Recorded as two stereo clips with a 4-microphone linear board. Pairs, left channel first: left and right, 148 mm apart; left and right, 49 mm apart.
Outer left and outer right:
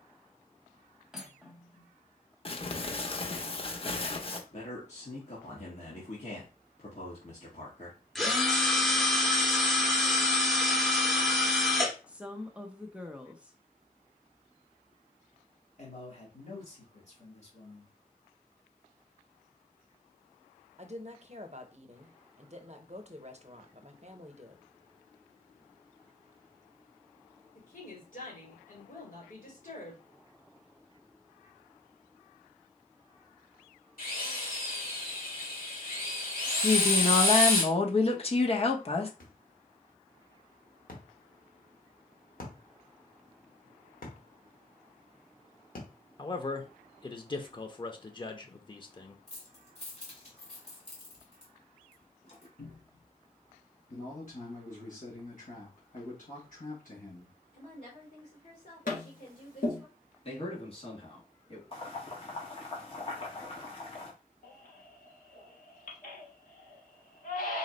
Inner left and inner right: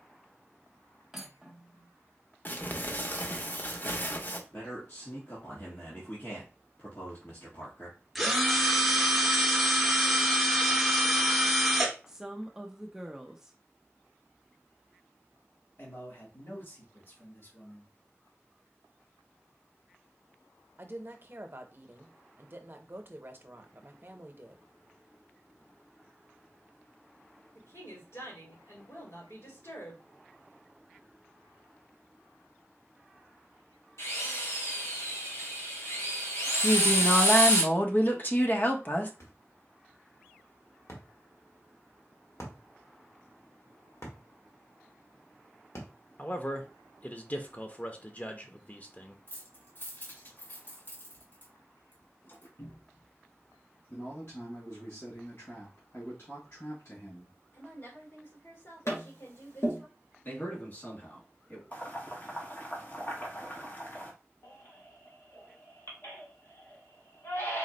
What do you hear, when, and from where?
1.1 s cutlery clinking: 5° right (ahead or behind), 1.0 m
2.5 s crumpling: 40° left (ahead or behind), 0.6 m
4.5 s a man speaking: 50° left (ahead or behind), 1.2 m
8.2 s a drill: centre (ahead or behind), 0.9 m
12.1 s a woman speaking: 5° right (ahead or behind), 0.5 m
15.8 s a man speaking: 55° left (ahead or behind), 2 m
20.8 s a woman speaking: 45° right (ahead or behind), 0.7 m
27.6 s a woman speaking: 65° left (ahead or behind), 3 m
34.0 s a drill: 80° left, 1.8 m
36.6 s a woman speaking: 40° left (ahead or behind), 0.8 m
39.2 s a thud: 70° left (ahead or behind), 1.2 m
46.2 s a man speaking: 30° left (ahead or behind), 0.5 m
49.3 s keys jangling: 45° left (ahead or behind), 1.7 m
52.6 s a cupboard door: 75° left (ahead or behind), 2 m
53.9 s a man speaking: 60° left (ahead or behind), 1.6 m
57.5 s a woman speaking: 65° left (ahead or behind), 2.5 m
58.9 s tapping: 70° left (ahead or behind), 2.0 m
60.2 s a man speaking: 40° left (ahead or behind), 1.7 m
61.7 s boiling: 40° left (ahead or behind), 1.2 m
64.4 s a baby crying: 65° left (ahead or behind), 1.2 m